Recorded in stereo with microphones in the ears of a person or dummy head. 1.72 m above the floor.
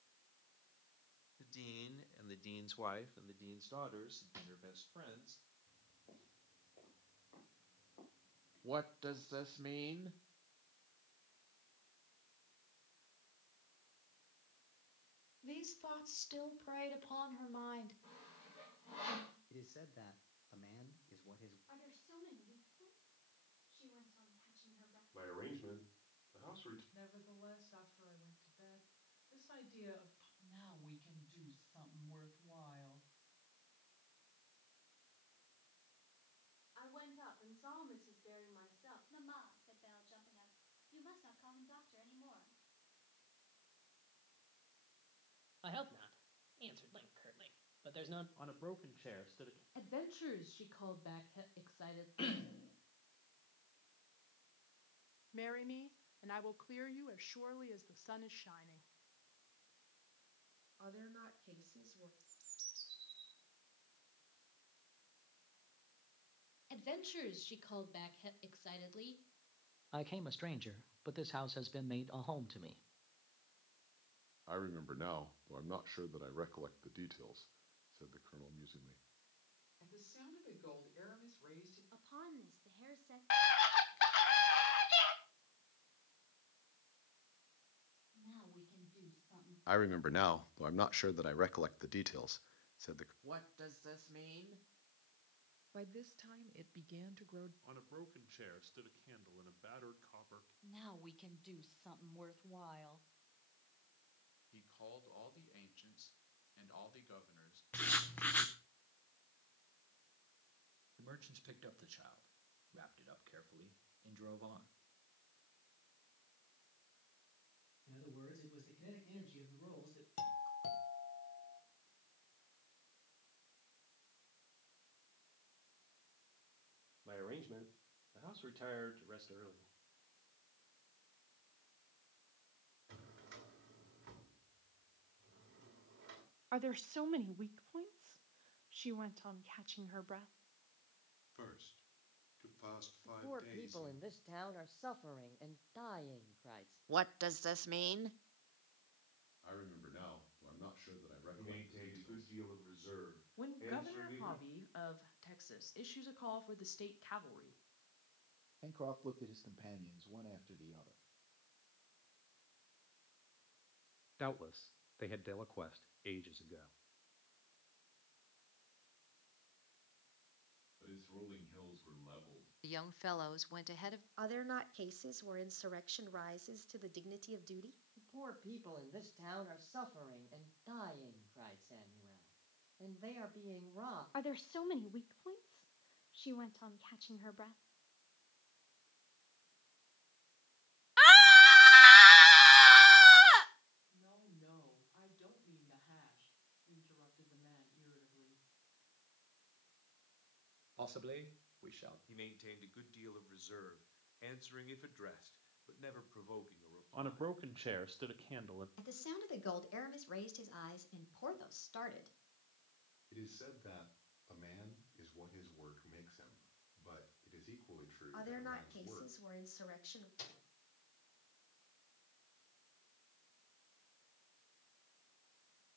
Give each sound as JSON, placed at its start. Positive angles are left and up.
{"t": 1.4, "sound": "a man speaking", "side_deg": 65, "distance_m": 1.2}
{"t": 4.3, "sound": "a drawer", "side_deg": -20, "distance_m": 2.5}
{"t": 5.7, "sound": "footsteps", "side_deg": 35, "distance_m": 8.5}
{"t": 8.6, "sound": "a woman speaking", "side_deg": -30, "distance_m": 0.8}
{"t": 15.4, "sound": "a woman speaking", "side_deg": 45, "distance_m": 2.5}
{"t": 18.0, "sound": "sawing", "side_deg": 35, "distance_m": 9.0}
{"t": 19.5, "sound": "a man speaking", "side_deg": 55, "distance_m": 1.3}
{"t": 21.7, "sound": "a woman speaking", "side_deg": 35, "distance_m": 7.0}
{"t": 25.1, "sound": "a man speaking", "side_deg": 20, "distance_m": 6.0}
{"t": 26.9, "sound": "a woman speaking", "side_deg": 55, "distance_m": 7.0}
{"t": 30.4, "sound": "a woman speaking", "side_deg": 5, "distance_m": 8.5}
{"t": 36.8, "sound": "a woman speaking", "side_deg": 25, "distance_m": 6.0}
{"t": 39.1, "sound": "a woman speaking", "side_deg": 30, "distance_m": 4.5}
{"t": 45.6, "sound": "a woman speaking", "side_deg": -35, "distance_m": 1.7}
{"t": 48.4, "sound": "a man speaking", "side_deg": 5, "distance_m": 1.4}
{"t": 49.8, "sound": "a woman speaking", "side_deg": 90, "distance_m": 1.5}
{"t": 52.2, "sound": "throat clearing", "side_deg": 25, "distance_m": 2.5}
{"t": 55.3, "sound": "a woman speaking", "side_deg": 60, "distance_m": 0.9}
{"t": 60.8, "sound": "a woman speaking", "side_deg": -60, "distance_m": 2.5}
{"t": 62.2, "sound": "a bird", "side_deg": -65, "distance_m": 1.1}
{"t": 66.7, "sound": "a woman speaking", "side_deg": 45, "distance_m": 2.5}
{"t": 69.9, "sound": "a man speaking", "side_deg": -5, "distance_m": 0.7}
{"t": 74.5, "sound": "a man speaking", "side_deg": -20, "distance_m": 0.9}
{"t": 79.8, "sound": "a woman speaking", "side_deg": 55, "distance_m": 6.0}
{"t": 81.9, "sound": "a woman speaking", "side_deg": -70, "distance_m": 1.3}
{"t": 83.3, "sound": "a scream", "side_deg": 60, "distance_m": 1.3}
{"t": 88.1, "sound": "a woman speaking", "side_deg": 35, "distance_m": 10.0}
{"t": 89.7, "sound": "a man speaking", "side_deg": 60, "distance_m": 0.6}
{"t": 93.2, "sound": "a woman speaking", "side_deg": -85, "distance_m": 1.5}
{"t": 95.7, "sound": "a woman speaking", "side_deg": -50, "distance_m": 0.8}
{"t": 97.6, "sound": "a man speaking", "side_deg": -70, "distance_m": 1.5}
{"t": 100.6, "sound": "a woman speaking", "side_deg": -5, "distance_m": 1.8}
{"t": 104.5, "sound": "a man speaking", "side_deg": 75, "distance_m": 2.5}
{"t": 107.7, "sound": "writing", "side_deg": 5, "distance_m": 0.9}
{"t": 111.0, "sound": "a man speaking", "side_deg": -80, "distance_m": 1.8}
{"t": 117.9, "sound": "a man speaking", "side_deg": 65, "distance_m": 7.5}
{"t": 120.2, "sound": "a doorbell", "side_deg": 85, "distance_m": 2.5}
{"t": 127.0, "sound": "a man speaking", "side_deg": -30, "distance_m": 1.9}
{"t": 132.9, "sound": "a drawer", "side_deg": -60, "distance_m": 2.5}
{"t": 136.5, "sound": "a woman speaking", "side_deg": -40, "distance_m": 0.6}
{"t": 141.3, "sound": "a man speaking", "side_deg": 65, "distance_m": 3.5}
{"t": 143.1, "sound": "a man speaking", "side_deg": 0, "distance_m": 0.8}
{"t": 146.9, "sound": "a woman speaking", "side_deg": -85, "distance_m": 0.5}
{"t": 149.4, "sound": "a man speaking", "side_deg": 55, "distance_m": 4.0}
{"t": 151.4, "sound": "a man speaking", "side_deg": 20, "distance_m": 5.0}
{"t": 153.4, "sound": "a woman speaking", "side_deg": 70, "distance_m": 1.8}
{"t": 158.6, "sound": "a man speaking", "side_deg": -30, "distance_m": 1.0}
{"t": 164.2, "sound": "a man speaking", "side_deg": 5, "distance_m": 0.5}
{"t": 170.8, "sound": "a man speaking", "side_deg": 25, "distance_m": 9.5}
{"t": 172.6, "sound": "a woman speaking", "side_deg": 65, "distance_m": 0.6}
{"t": 174.2, "sound": "a woman speaking", "side_deg": -75, "distance_m": 1.0}
{"t": 178.0, "sound": "a man speaking", "side_deg": -20, "distance_m": 2.5}
{"t": 184.1, "sound": "a woman speaking", "side_deg": 20, "distance_m": 0.6}
{"t": 191.0, "sound": "a scream", "side_deg": -5, "distance_m": 0.8}
{"t": 193.9, "sound": "a woman speaking", "side_deg": 65, "distance_m": 6.0}
{"t": 200.8, "sound": "a man speaking", "side_deg": -60, "distance_m": 1.8}
{"t": 202.1, "sound": "a man speaking", "side_deg": 75, "distance_m": 1.6}
{"t": 206.9, "sound": "a man speaking", "side_deg": -30, "distance_m": 1.0}
{"t": 208.8, "sound": "a woman speaking", "side_deg": 85, "distance_m": 2.0}
{"t": 213.1, "sound": "a man speaking", "side_deg": 30, "distance_m": 4.0}
{"t": 218.1, "sound": "a woman speaking", "side_deg": 75, "distance_m": 2.5}
{"t": 220.2, "sound": "a microwave", "side_deg": 40, "distance_m": 5.5}